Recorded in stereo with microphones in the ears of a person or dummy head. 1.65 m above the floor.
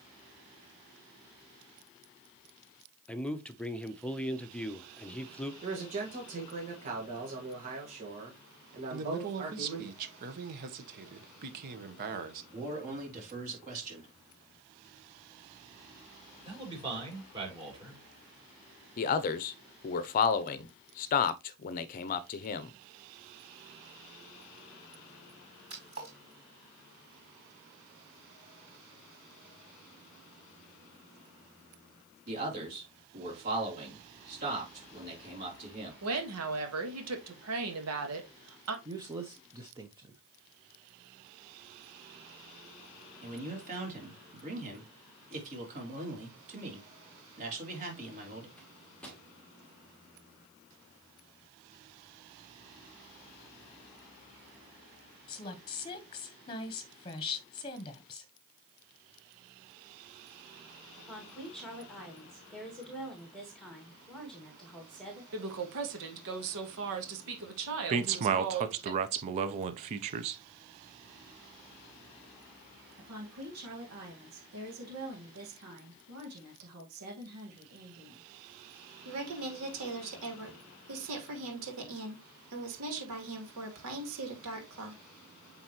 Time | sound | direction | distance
3.1 | a man speaking | 5° left (ahead or behind) | 0.7 m
5.6 | a man speaking | 35° right (ahead or behind) | 1.7 m
8.9 | a man speaking | 50° right (ahead or behind) | 1.1 m
12.5 | a man speaking | 45° right (ahead or behind) | 3.5 m
16.4 | a man speaking | 25° right (ahead or behind) | 4.5 m
19.0 | a man speaking | 45° left (ahead or behind) | 0.7 m
25.7 | a splash | 35° right (ahead or behind) | 4 m
32.3 | a man speaking | 50° right (ahead or behind) | 3.5 m
36.0 | a woman speaking | 85° right | 1.6 m
38.9 | a man speaking | 10° right (ahead or behind) | 0.7 m
43.2 | a man speaking | 45° right (ahead or behind) | 3 m
48.6 | a microwave | 5° left (ahead or behind) | 1.5 m
55.3 | a woman speaking | 25° left (ahead or behind) | 1.1 m
61.0 | a woman speaking | 5° left (ahead or behind) | 2 m
65.3 | a woman speaking | 70° right (ahead or behind) | 1.9 m
67.9 | a man speaking | 35° right (ahead or behind) | 0.7 m
73.0 | a woman speaking | 75° right (ahead or behind) | 2 m
79.0 | a woman speaking | 80° right | 3 m